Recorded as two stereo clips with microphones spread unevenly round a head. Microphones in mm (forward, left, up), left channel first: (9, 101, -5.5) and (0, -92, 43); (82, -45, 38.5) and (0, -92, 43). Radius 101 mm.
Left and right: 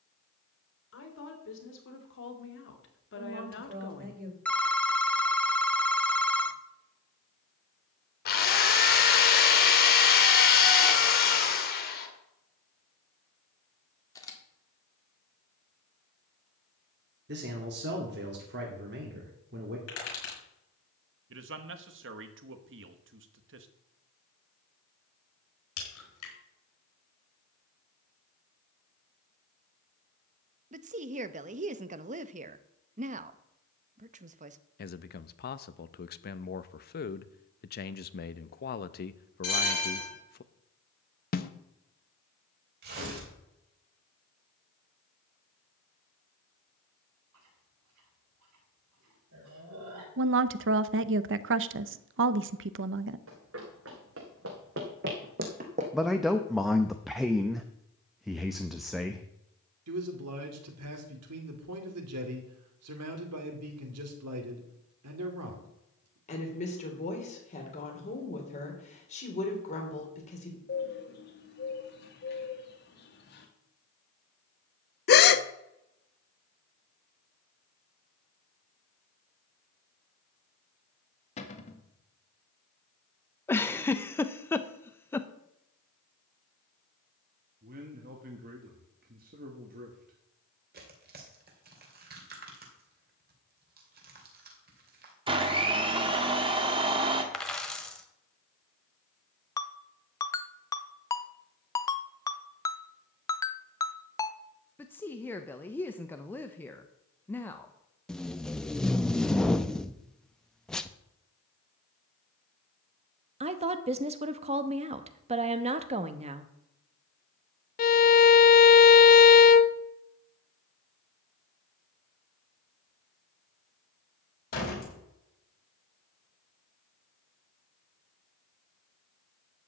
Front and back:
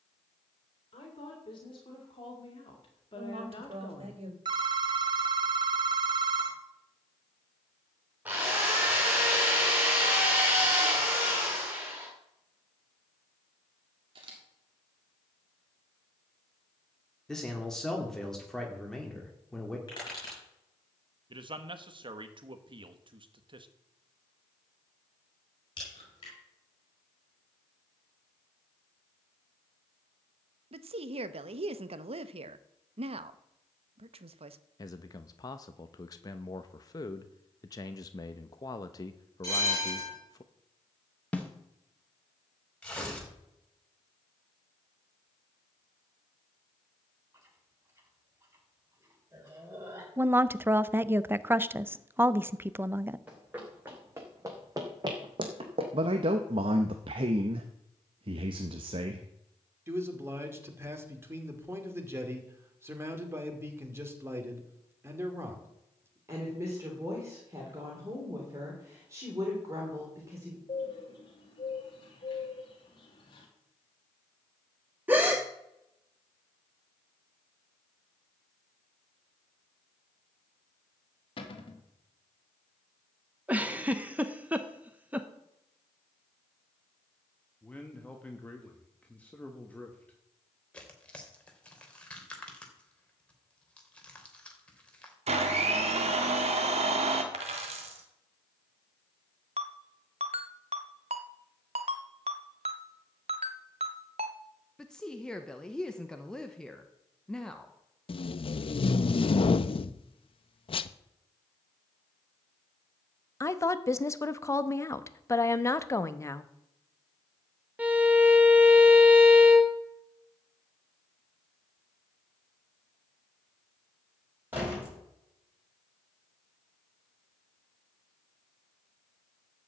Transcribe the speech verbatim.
I thought business would have called me out, but I am not Mantıklı, going. thank you. This animal seldom fails to frighten the remainder. When awake, It is unnecessary to appeal to statistics. But see here, Billy, he isn't going to live here. Now, Bertram's voice. As it becomes possible to expend more for food, the change is made in quality, variety. One longed to throw off that yoke that crushed us, all decent people among it. But I don't mind the pain, he hastened to say. She was obliged to pass between the point of the jetty, surmounted by a beacon just lighted, and a rock. And if Mister Boyce had gone home with her, she would have grumbled because he... Wind helping greatly. Considerable drift. But see here, Billy, he isn't going to live here. Now. I thought business would have called me out, but I am not going now.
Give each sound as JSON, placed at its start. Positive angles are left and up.
{"t": 0.9, "sound": "a woman speaking", "azimuth_deg": 80, "distance_m": 3.5}
{"t": 3.1, "sound": "a woman speaking", "azimuth_deg": -140, "distance_m": 2.5}
{"t": 4.5, "sound": "a phone ringing", "azimuth_deg": 165, "distance_m": 0.7}
{"t": 8.2, "sound": "a drill", "azimuth_deg": 130, "distance_m": 2.0}
{"t": 14.2, "sound": "a camera shutter", "azimuth_deg": 160, "distance_m": 1.7}
{"t": 17.3, "sound": "a man speaking", "azimuth_deg": -55, "distance_m": 2.0}
{"t": 19.9, "sound": "tapping", "azimuth_deg": 95, "distance_m": 6.5}
{"t": 21.3, "sound": "a man speaking", "azimuth_deg": -120, "distance_m": 1.3}
{"t": 25.8, "sound": "a crack", "azimuth_deg": 90, "distance_m": 5.0}
{"t": 30.7, "sound": "a woman speaking", "azimuth_deg": -150, "distance_m": 0.7}
{"t": 34.8, "sound": "a man speaking", "azimuth_deg": 80, "distance_m": 0.7}
{"t": 39.4, "sound": "a bell", "azimuth_deg": 100, "distance_m": 6.5}
{"t": 41.3, "sound": "a snare drum", "azimuth_deg": 105, "distance_m": 0.9}
{"t": 42.8, "sound": "tearing paper", "azimuth_deg": -50, "distance_m": 5.0}
{"t": 47.3, "sound": "chewing", "azimuth_deg": -90, "distance_m": 4.0}
{"t": 50.2, "sound": "a woman speaking", "azimuth_deg": -85, "distance_m": 0.7}
{"t": 53.3, "sound": "running footsteps", "azimuth_deg": -75, "distance_m": 4.0}
{"t": 55.9, "sound": "a man speaking", "azimuth_deg": 175, "distance_m": 0.6}
{"t": 59.9, "sound": "a man speaking", "azimuth_deg": -85, "distance_m": 2.5}
{"t": 66.3, "sound": "a woman speaking", "azimuth_deg": 140, "distance_m": 3.5}
{"t": 70.7, "sound": "a bird", "azimuth_deg": 70, "distance_m": 1.8}
{"t": 75.1, "sound": "a gasp", "azimuth_deg": 130, "distance_m": 0.7}
{"t": 81.4, "sound": "a cupboard door", "azimuth_deg": 45, "distance_m": 1.6}
{"t": 83.5, "sound": "a giggle", "azimuth_deg": 140, "distance_m": 0.7}
{"t": 87.6, "sound": "a man speaking", "azimuth_deg": -45, "distance_m": 1.6}
{"t": 90.7, "sound": "tearing paper", "azimuth_deg": -50, "distance_m": 3.0}
{"t": 95.3, "sound": "a blender", "azimuth_deg": -160, "distance_m": 1.5}
{"t": 97.3, "sound": "a dropped coin", "azimuth_deg": 180, "distance_m": 1.2}
{"t": 99.6, "sound": "a ringtone", "azimuth_deg": 170, "distance_m": 0.6}
{"t": 104.8, "sound": "a woman speaking", "azimuth_deg": 95, "distance_m": 0.9}
{"t": 108.1, "sound": "tape being pulled", "azimuth_deg": 5, "distance_m": 0.6}
{"t": 113.4, "sound": "a woman speaking", "azimuth_deg": -30, "distance_m": 0.9}
{"t": 117.8, "sound": "a violin", "azimuth_deg": 130, "distance_m": 0.5}
{"t": 124.5, "sound": "a door slam", "azimuth_deg": 130, "distance_m": 4.5}